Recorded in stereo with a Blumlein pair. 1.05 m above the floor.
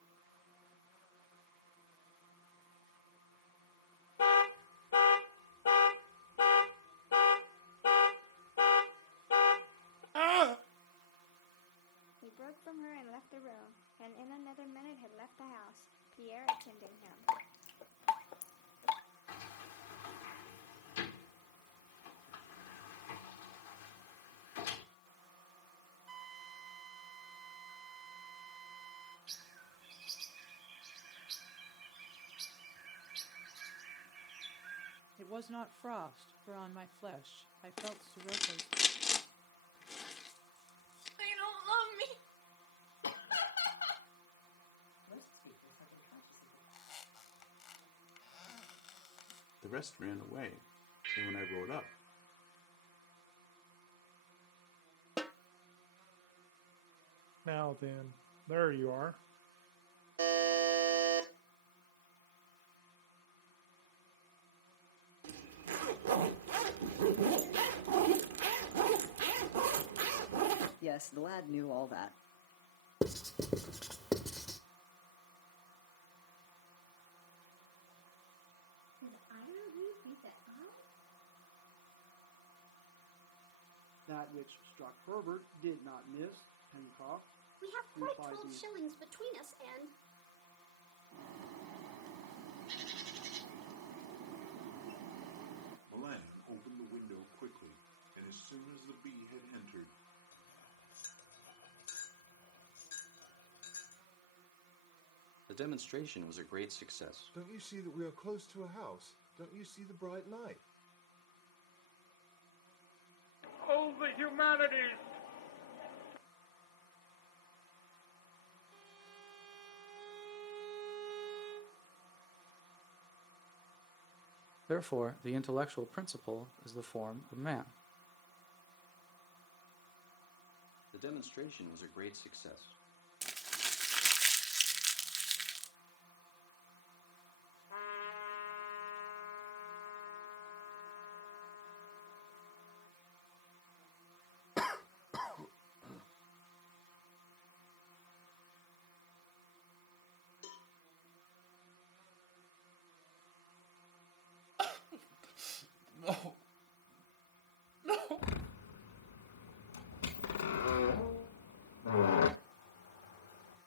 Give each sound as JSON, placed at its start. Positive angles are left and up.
{"t": 4.2, "sound": "an alarm", "azimuth_deg": 60, "distance_m": 1.0}
{"t": 10.2, "sound": "a scream", "azimuth_deg": -45, "distance_m": 0.7}
{"t": 12.2, "sound": "a woman speaking", "azimuth_deg": 50, "distance_m": 0.8}
{"t": 16.5, "sound": "dripping", "azimuth_deg": 50, "distance_m": 0.6}
{"t": 19.3, "sound": "a sliding door", "azimuth_deg": 55, "distance_m": 0.9}
{"t": 26.1, "sound": "a flute", "azimuth_deg": -20, "distance_m": 0.7}
{"t": 29.3, "sound": "a bird", "azimuth_deg": -25, "distance_m": 1.0}
{"t": 35.2, "sound": "a woman speaking", "azimuth_deg": -10, "distance_m": 0.6}
{"t": 37.8, "sound": "a rattle", "azimuth_deg": 15, "distance_m": 0.7}
{"t": 41.2, "sound": "crying", "azimuth_deg": -50, "distance_m": 1.1}
{"t": 43.0, "sound": "laughter", "azimuth_deg": 70, "distance_m": 0.5}
{"t": 45.1, "sound": "a man speaking", "azimuth_deg": 70, "distance_m": 1.7}
{"t": 46.7, "sound": "a squeak", "azimuth_deg": 30, "distance_m": 1.0}
{"t": 49.6, "sound": "a man speaking", "azimuth_deg": 35, "distance_m": 0.7}
{"t": 51.0, "sound": "a bell", "azimuth_deg": -40, "distance_m": 0.8}
{"t": 55.2, "sound": "a snare drum", "azimuth_deg": 0, "distance_m": 0.5}
{"t": 57.5, "sound": "a man speaking", "azimuth_deg": -55, "distance_m": 0.5}
{"t": 60.2, "sound": "a buzzer", "azimuth_deg": -70, "distance_m": 1.3}
{"t": 65.2, "sound": "a zipper", "azimuth_deg": -60, "distance_m": 1.2}
{"t": 70.8, "sound": "a man speaking", "azimuth_deg": 50, "distance_m": 0.7}
{"t": 73.0, "sound": "writing", "azimuth_deg": 0, "distance_m": 0.8}
{"t": 79.0, "sound": "a woman speaking", "azimuth_deg": -65, "distance_m": 2.5}
{"t": 84.1, "sound": "a man speaking", "azimuth_deg": -60, "distance_m": 1.0}
{"t": 87.6, "sound": "a woman speaking", "azimuth_deg": -45, "distance_m": 1.0}
{"t": 91.1, "sound": "a bird", "azimuth_deg": -45, "distance_m": 1.4}
{"t": 95.9, "sound": "a man speaking", "azimuth_deg": -70, "distance_m": 1.1}
{"t": 100.3, "sound": "cutlery clinking", "azimuth_deg": 60, "distance_m": 1.3}
{"t": 105.5, "sound": "a man speaking", "azimuth_deg": -45, "distance_m": 0.8}
{"t": 107.3, "sound": "a man speaking", "azimuth_deg": -10, "distance_m": 0.8}
{"t": 113.4, "sound": "a shout", "azimuth_deg": 60, "distance_m": 0.7}
{"t": 118.7, "sound": "a violin", "azimuth_deg": -30, "distance_m": 1.0}
{"t": 124.7, "sound": "a man speaking", "azimuth_deg": 0, "distance_m": 0.6}
{"t": 130.9, "sound": "a man speaking", "azimuth_deg": 60, "distance_m": 0.9}
{"t": 133.2, "sound": "crumpling", "azimuth_deg": -5, "distance_m": 0.6}
{"t": 137.7, "sound": "a trumpet", "azimuth_deg": 65, "distance_m": 1.3}
{"t": 144.6, "sound": "a cough", "azimuth_deg": 5, "distance_m": 0.6}
{"t": 150.4, "sound": "a cowbell", "azimuth_deg": 60, "distance_m": 0.9}
{"t": 154.6, "sound": "crying", "azimuth_deg": -30, "distance_m": 1.0}
{"t": 158.2, "sound": "a door slam", "azimuth_deg": 60, "distance_m": 1.7}
{"t": 162.4, "sound": "a sliding door", "azimuth_deg": 70, "distance_m": 1.7}